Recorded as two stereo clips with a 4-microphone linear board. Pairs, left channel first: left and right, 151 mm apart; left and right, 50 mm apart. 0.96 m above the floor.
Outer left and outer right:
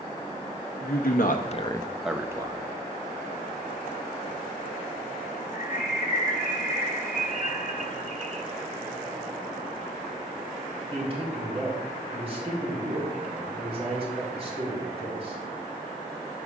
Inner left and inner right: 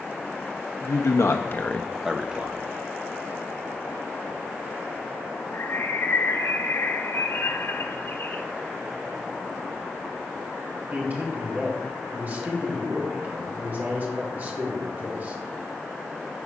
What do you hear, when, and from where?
0.8 s a man speaking: 80° left, 0.9 m; by 2.6 s 30° right (ahead or behind), 0.9 m
5.5 s a bird: 60° left (ahead or behind), 0.8 m
10.9 s a man speaking: 40° right (ahead or behind), 2.5 m